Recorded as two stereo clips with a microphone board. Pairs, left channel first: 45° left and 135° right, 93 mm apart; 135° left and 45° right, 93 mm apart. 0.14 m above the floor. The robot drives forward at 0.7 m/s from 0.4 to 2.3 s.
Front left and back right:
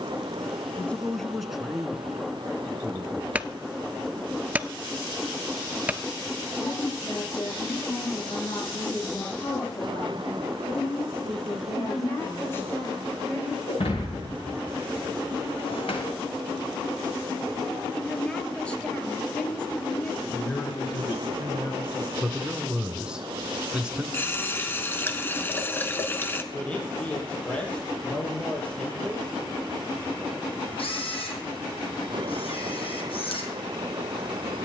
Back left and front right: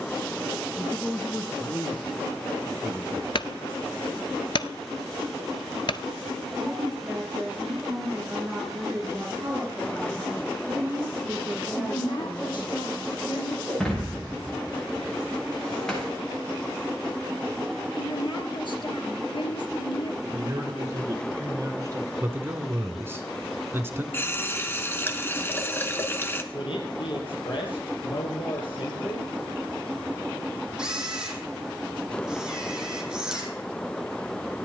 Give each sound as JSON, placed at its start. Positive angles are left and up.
{"t": 0.8, "sound": "a man speaking", "azimuth_deg": 85, "distance_m": 1.1}
{"t": 3.4, "sound": "a clunk", "azimuth_deg": 155, "distance_m": 0.6}
{"t": 6.6, "sound": "a woman speaking", "azimuth_deg": 30, "distance_m": 7.0}
{"t": 11.7, "sound": "a woman speaking", "azimuth_deg": 110, "distance_m": 7.0}
{"t": 13.7, "sound": "breaking glass", "azimuth_deg": 50, "distance_m": 7.0}
{"t": 17.9, "sound": "a woman speaking", "azimuth_deg": 120, "distance_m": 2.5}
{"t": 20.2, "sound": "a man speaking", "azimuth_deg": 10, "distance_m": 4.0}
{"t": 22.2, "sound": "a man speaking", "azimuth_deg": -65, "distance_m": 1.1}
{"t": 24.1, "sound": "a running tap", "azimuth_deg": 90, "distance_m": 1.1}
{"t": 26.5, "sound": "a man speaking", "azimuth_deg": 120, "distance_m": 3.0}
{"t": 30.8, "sound": "a camera shutter", "azimuth_deg": 35, "distance_m": 2.5}